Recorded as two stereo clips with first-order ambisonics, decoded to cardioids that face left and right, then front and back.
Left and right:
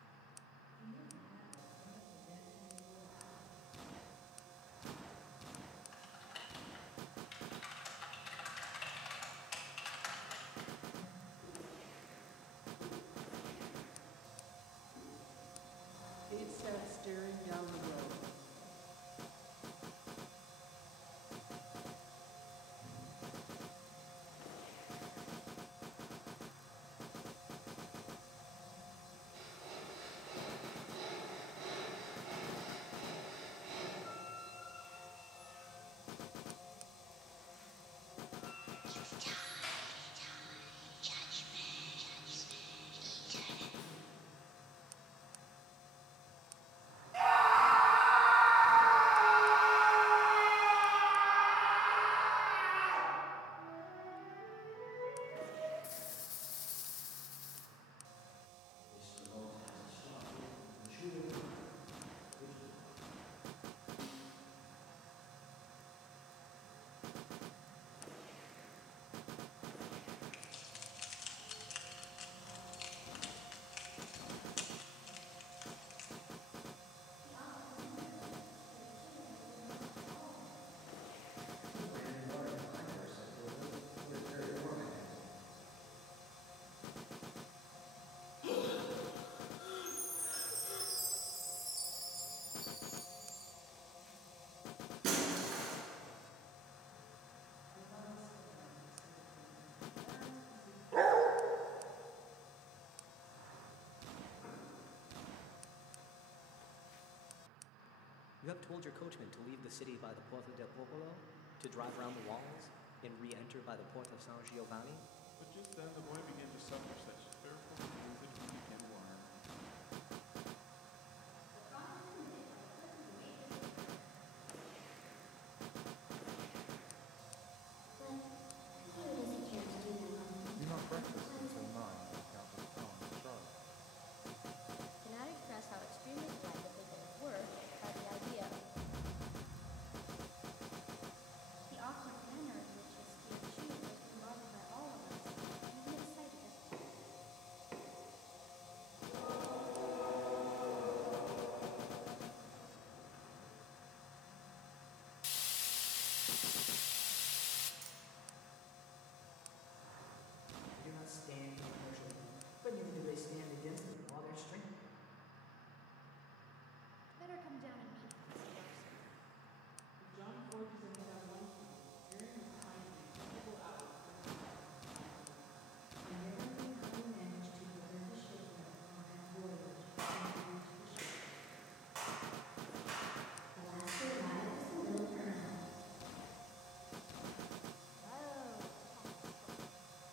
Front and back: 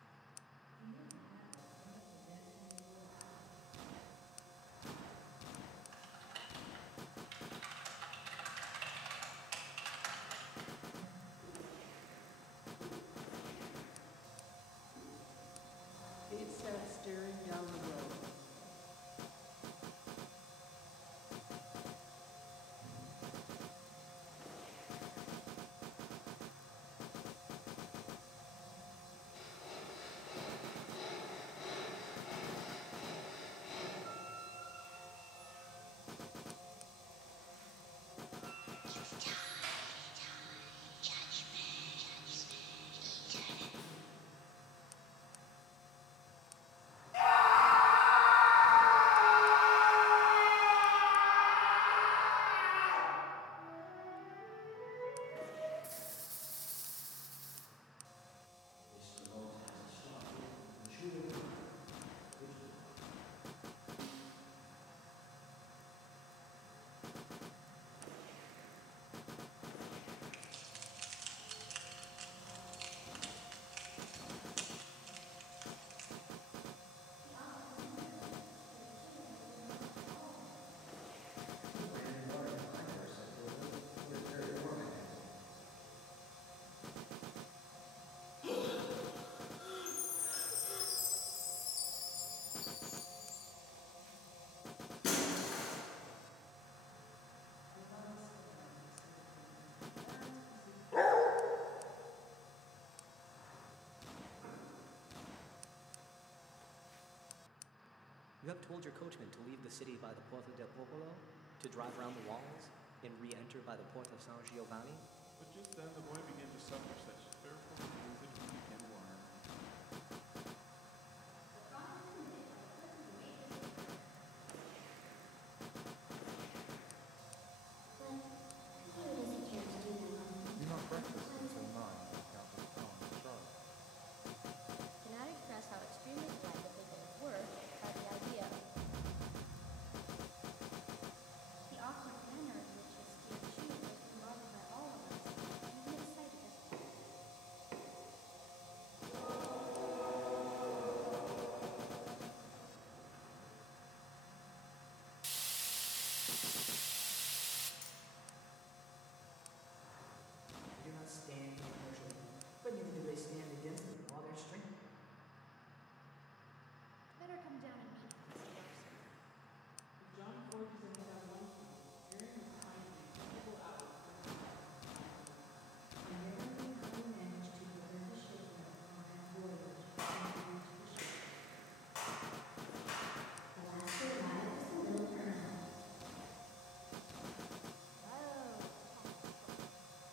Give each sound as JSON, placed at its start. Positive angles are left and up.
{"t": 0.8, "sound": "a woman speaking", "azimuth_deg": -150, "distance_m": 5.0}
{"t": 5.9, "sound": "typing on a keyboard", "azimuth_deg": 150, "distance_m": 1.2}
{"t": 11.4, "sound": "a whoosh", "azimuth_deg": 80, "distance_m": 5.0}
{"t": 16.3, "sound": "a woman speaking", "azimuth_deg": -65, "distance_m": 1.2}
{"t": 22.8, "sound": "a cupboard door", "azimuth_deg": -160, "distance_m": 5.5}
{"t": 29.3, "sound": "breathing", "azimuth_deg": -60, "distance_m": 4.0}
{"t": 34.0, "sound": "a squeak", "azimuth_deg": 160, "distance_m": 2.5}
{"t": 38.9, "sound": "whispering", "azimuth_deg": -165, "distance_m": 1.3}
{"t": 43.8, "sound": "a snare drum", "azimuth_deg": 55, "distance_m": 4.0}
{"t": 47.1, "sound": "a scream", "azimuth_deg": -20, "distance_m": 1.6}
{"t": 53.6, "sound": "a flute", "azimuth_deg": -95, "distance_m": 5.5}
{"t": 55.8, "sound": "a rattle", "azimuth_deg": 105, "distance_m": 1.0}
{"t": 58.9, "sound": "a man speaking", "azimuth_deg": 45, "distance_m": 4.0}
{"t": 64.0, "sound": "a snare drum", "azimuth_deg": 170, "distance_m": 0.9}
{"t": 70.3, "sound": "keys jangling", "azimuth_deg": 135, "distance_m": 1.0}
{"t": 77.2, "sound": "a woman speaking", "azimuth_deg": -155, "distance_m": 4.5}
{"t": 81.7, "sound": "a man speaking", "azimuth_deg": -30, "distance_m": 5.5}
{"t": 88.4, "sound": "breathing", "azimuth_deg": 70, "distance_m": 1.0}
{"t": 89.9, "sound": "a chime", "azimuth_deg": -5, "distance_m": 2.5}
{"t": 95.0, "sound": "breaking glass", "azimuth_deg": -50, "distance_m": 4.0}
{"t": 97.7, "sound": "a woman speaking", "azimuth_deg": 20, "distance_m": 4.5}
{"t": 100.9, "sound": "a dog barking", "azimuth_deg": -65, "distance_m": 1.2}
{"t": 104.4, "sound": "an explosion", "azimuth_deg": 150, "distance_m": 2.0}
{"t": 108.4, "sound": "a man speaking", "azimuth_deg": 125, "distance_m": 0.6}
{"t": 115.4, "sound": "a man speaking", "azimuth_deg": 105, "distance_m": 0.9}
{"t": 121.5, "sound": "a woman speaking", "azimuth_deg": 75, "distance_m": 4.0}
{"t": 128.0, "sound": "a woman speaking", "azimuth_deg": 145, "distance_m": 2.5}
{"t": 130.6, "sound": "a man speaking", "azimuth_deg": -145, "distance_m": 0.5}
{"t": 134.9, "sound": "a woman speaking", "azimuth_deg": 145, "distance_m": 0.7}
{"t": 138.8, "sound": "a thud", "azimuth_deg": 170, "distance_m": 2.0}
{"t": 141.7, "sound": "a woman speaking", "azimuth_deg": -150, "distance_m": 1.4}
{"t": 146.7, "sound": "knocking", "azimuth_deg": -160, "distance_m": 0.8}
{"t": 149.0, "sound": "singing", "azimuth_deg": 95, "distance_m": 2.0}
{"t": 155.2, "sound": "frying", "azimuth_deg": 100, "distance_m": 0.6}
{"t": 157.8, "sound": "keys jangling", "azimuth_deg": -25, "distance_m": 2.5}
{"t": 160.8, "sound": "a man speaking", "azimuth_deg": 105, "distance_m": 2.0}
{"t": 167.2, "sound": "a woman speaking", "azimuth_deg": -150, "distance_m": 1.2}
{"t": 170.0, "sound": "a woman speaking", "azimuth_deg": -35, "distance_m": 2.0}
{"t": 176.0, "sound": "a woman speaking", "azimuth_deg": 175, "distance_m": 2.5}
{"t": 180.0, "sound": "a clap", "azimuth_deg": -35, "distance_m": 5.5}
{"t": 183.6, "sound": "a woman speaking", "azimuth_deg": -15, "distance_m": 4.0}
{"t": 188.0, "sound": "a woman speaking", "azimuth_deg": 165, "distance_m": 0.6}